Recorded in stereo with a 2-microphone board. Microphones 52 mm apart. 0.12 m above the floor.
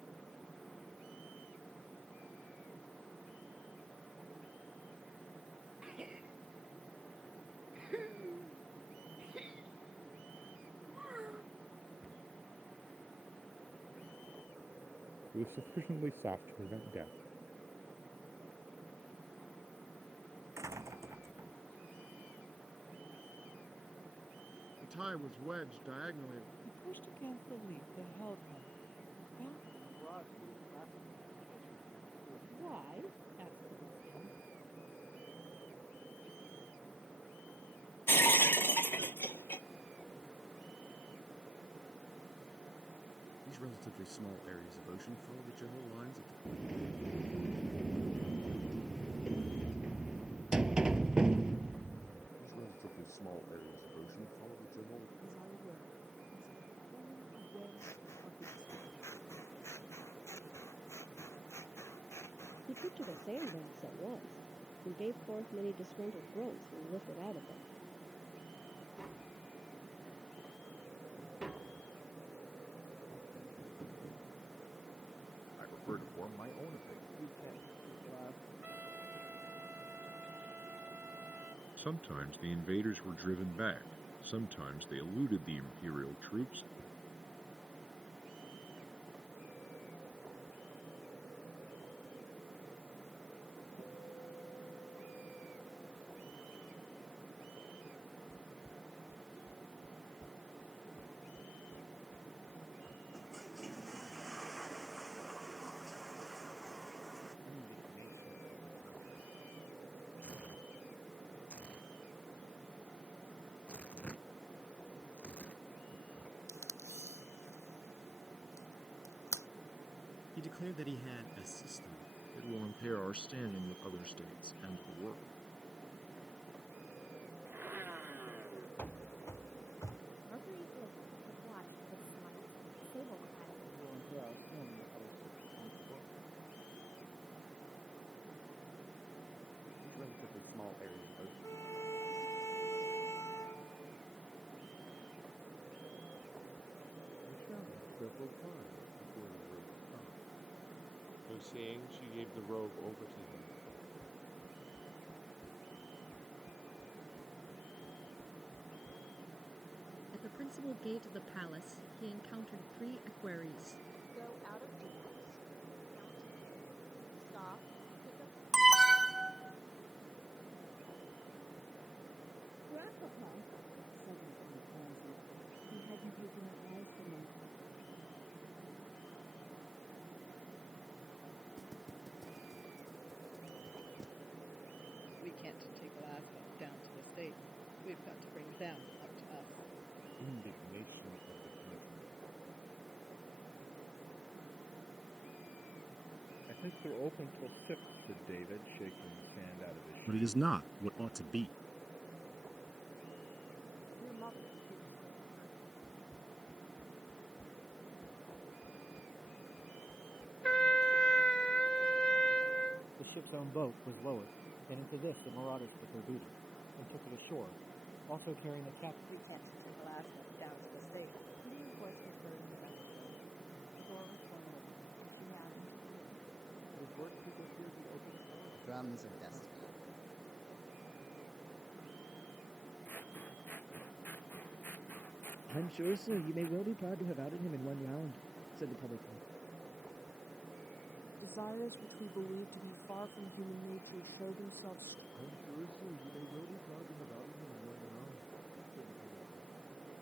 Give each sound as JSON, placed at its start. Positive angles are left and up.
{"t": 5.8, "sound": "a gasp", "side_deg": -15}
{"t": 12.0, "sound": "a cupboard door", "side_deg": 5}
{"t": 15.3, "sound": "a man speaking", "side_deg": -50}
{"t": 20.6, "sound": "a door slam", "side_deg": -75}
{"t": 24.8, "sound": "a man speaking", "side_deg": -15}
{"t": 26.6, "sound": "a woman speaking", "side_deg": 35}
{"t": 29.7, "sound": "a man speaking", "side_deg": 10}
{"t": 32.5, "sound": "a woman speaking", "side_deg": -35}
{"t": 38.1, "sound": "breaking glass", "side_deg": 50}
{"t": 43.5, "sound": "a man speaking", "side_deg": 10}
{"t": 46.5, "sound": "a sliding door", "side_deg": -15}
{"t": 52.4, "sound": "a man speaking", "side_deg": 75}
{"t": 55.2, "sound": "a woman speaking", "side_deg": -15}
{"t": 57.8, "sound": "scissors", "side_deg": 65}
{"t": 62.7, "sound": "a woman speaking", "side_deg": 15}
{"t": 69.0, "sound": "tapping", "side_deg": -15}
{"t": 75.6, "sound": "a man speaking", "side_deg": 70}
{"t": 77.2, "sound": "a woman speaking", "side_deg": 60}
{"t": 78.6, "sound": "a trumpet", "side_deg": -35}
{"t": 81.8, "sound": "a man speaking", "side_deg": -25}
{"t": 86.8, "sound": "a cupboard door", "side_deg": -15}
{"t": 93.8, "sound": "a guitar", "side_deg": 70}
{"t": 98.3, "sound": "footsteps", "side_deg": 50}
{"t": 103.1, "sound": "a toilet flushing", "side_deg": 10}
{"t": 107.5, "sound": "a man speaking", "side_deg": 50}
{"t": 110.2, "sound": "tearing paper", "side_deg": 25}
{"t": 116.5, "sound": "tape being pulled", "side_deg": 75}
{"t": 120.4, "sound": "a man speaking", "side_deg": 10}
{"t": 122.3, "sound": "a man speaking", "side_deg": 25}
{"t": 127.5, "sound": "a blender", "side_deg": -40}
{"t": 128.8, "sound": "running footsteps", "side_deg": 35}
{"t": 130.2, "sound": "a woman speaking", "side_deg": 35}
{"t": 133.7, "sound": "a man speaking", "side_deg": -35}
{"t": 139.8, "sound": "a man speaking", "side_deg": -30}
{"t": 141.4, "sound": "a violin", "side_deg": 75}
{"t": 147.2, "sound": "a man speaking", "side_deg": 35}
{"t": 151.3, "sound": "a man speaking", "side_deg": -15}
{"t": 153.7, "sound": "footsteps", "side_deg": 75}
{"t": 160.1, "sound": "a woman speaking", "side_deg": -15}
{"t": 164.1, "sound": "a woman speaking", "side_deg": 15}
{"t": 168.5, "sound": "an alarm", "side_deg": 0}
{"t": 172.7, "sound": "a woman speaking", "side_deg": -50}
{"t": 181.6, "sound": "footsteps", "side_deg": 0}
{"t": 185.2, "sound": "a woman speaking", "side_deg": -20}
{"t": 190.2, "sound": "a man speaking", "side_deg": -45}
{"t": 196.5, "sound": "a man speaking", "side_deg": 40}
{"t": 200.1, "sound": "a man speaking", "side_deg": -10}
{"t": 204.0, "sound": "a woman speaking", "side_deg": 40}
{"t": 205.8, "sound": "footsteps", "side_deg": 10}
{"t": 210.4, "sound": "a trumpet", "side_deg": 20}
{"t": 213.0, "sound": "a man speaking", "side_deg": 35}
{"t": 219.1, "sound": "a woman speaking", "side_deg": 70}
{"t": 221.4, "sound": "a woman speaking", "side_deg": 55}
{"t": 226.7, "sound": "a man speaking", "side_deg": 75}
{"t": 228.5, "sound": "a man speaking", "side_deg": -10}
{"t": 232.8, "sound": "scissors", "side_deg": 35}
{"t": 235.5, "sound": "a man speaking", "side_deg": 15}
{"t": 241.2, "sound": "a woman speaking", "side_deg": 55}
{"t": 245.1, "sound": "a man speaking", "side_deg": 25}